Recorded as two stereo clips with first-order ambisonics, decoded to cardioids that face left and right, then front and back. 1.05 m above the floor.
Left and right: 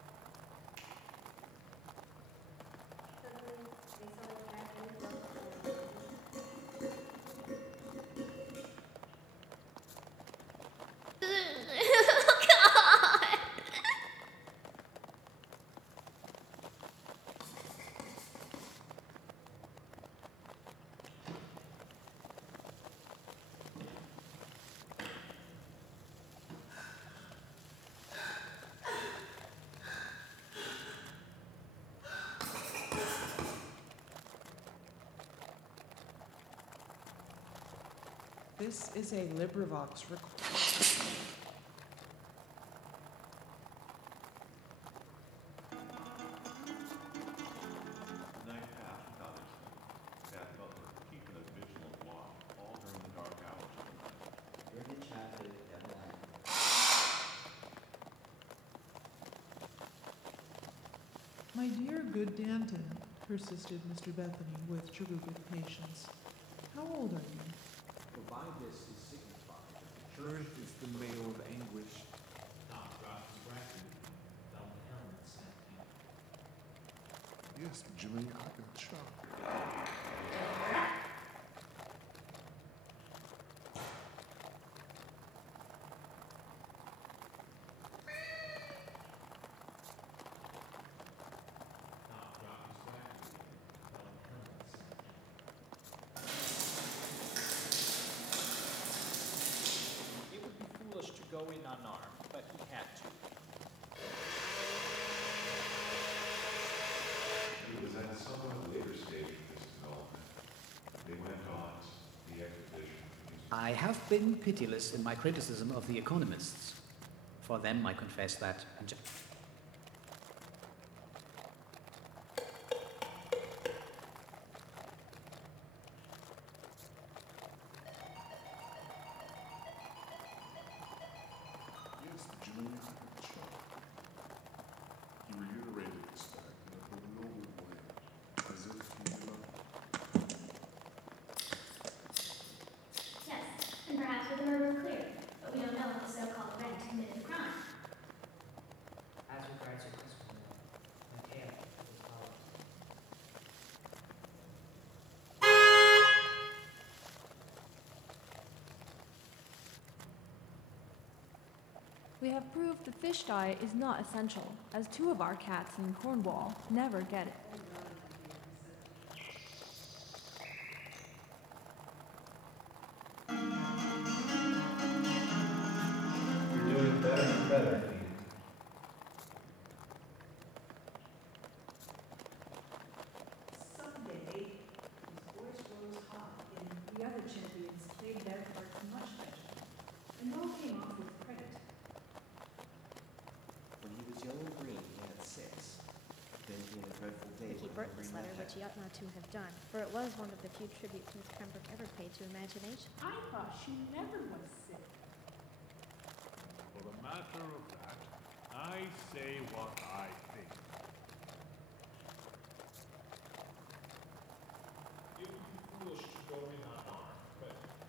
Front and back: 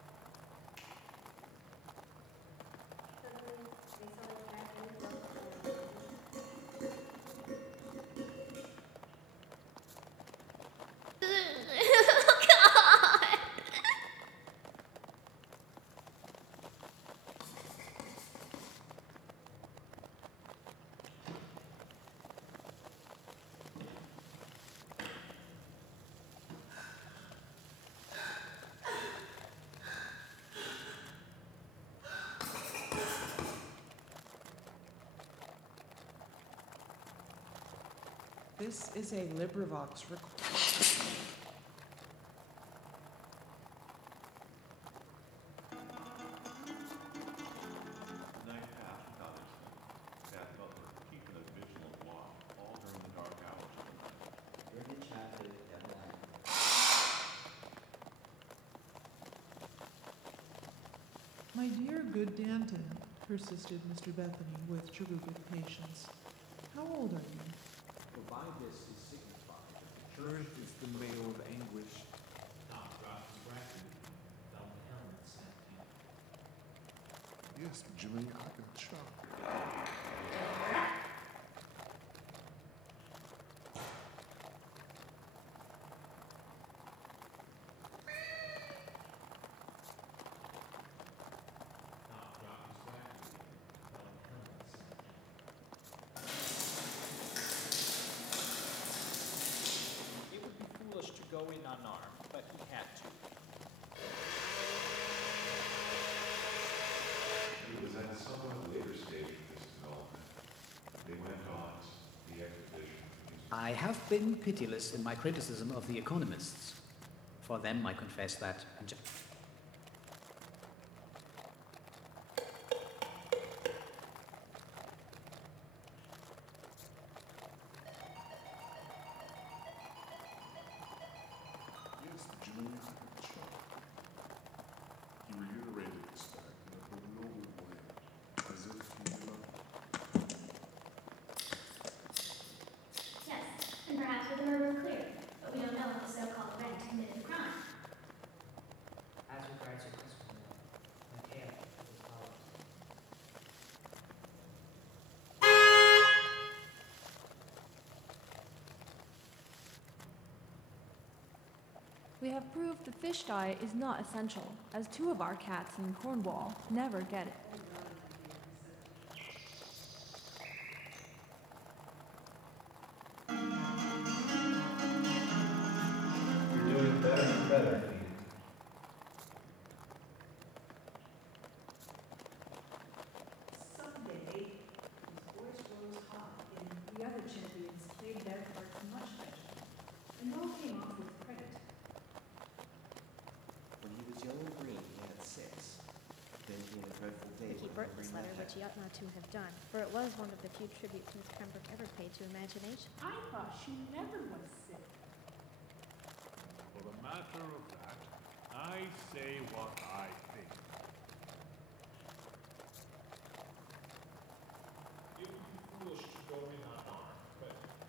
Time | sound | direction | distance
0.8 | a finger snap | 95° right | 3 m
3.2 | a woman speaking | 25° left | 3.5 m
5.0 | dishes clattering | 155° left | 6 m
11.2 | crying | 165° right | 0.6 m
17.4 | writing | 35° left | 2 m
21.1 | a drawer | 160° right | 2.5 m
26.7 | crying | 150° left | 8 m
32.4 | writing | 35° right | 4 m
38.6 | a woman speaking | 95° left | 0.8 m
40.4 | a sneeze | 30° right | 0.8 m
45.7 | a guitar | 90° right | 0.9 m
48.4 | a man speaking | 175° left | 2 m
54.7 | a man speaking | 165° right | 4 m
56.5 | a drill | 160° right | 5 m
61.5 | a woman speaking | 150° left | 1.1 m
68.2 | a man speaking | straight ahead | 1.5 m
70.2 | a man speaking | 25° right | 0.7 m
72.7 | a man speaking | 155° left | 4 m
77.5 | a man speaking | 145° right | 0.8 m
79.2 | a zipper | 40° left | 2.5 m
83.8 | a gunshot | 130° left | 4.5 m
87.8 | a cat meowing | 175° left | 2.5 m
92.1 | a man speaking | 65° left | 3 m
96.2 | dripping | 60° right | 5 m
100.3 | a man speaking | 5° right | 1.3 m
104.0 | a blender | 25° left | 2 m
107.6 | a man speaking | 120° left | 8 m
113.5 | a man speaking | 70° right | 0.9 m
119.0 | tearing paper | 155° left | 1.2 m
122.4 | dishes clattering | 165° left | 1.1 m
127.8 | a ringtone | 135° left | 9 m
132.0 | a man speaking | 50° left | 1.7 m
138.4 | a thud | 50° right | 0.6 m
141.4 | scissors | 65° left | 2.0 m
143.3 | a woman speaking | 170° left | 8.5 m
149.3 | a man speaking | 75° left | 4 m
155.4 | a car horn | 5° right | 3 m
162.2 | a woman speaking | 100° left | 0.7 m
167.4 | a woman speaking | 165° left | 3 m
169.1 | a bird | 170° left | 7 m
173.3 | a guitar | 165° left | 5.5 m
176.5 | a man speaking | 20° left | 5 m
183.5 | a woman speaking | 175° right | 3.5 m
186.8 | a woman speaking | 55° right | 3 m
193.8 | a man speaking | straight behind | 2.0 m
197.5 | a woman speaking | 5° left | 0.6 m
203.0 | a woman speaking | 115° left | 2.0 m
206.7 | a man speaking | 145° left | 1.1 m
209.8 | a finger snap | 110° left | 1.4 m
215.2 | a man speaking | 150° left | 4 m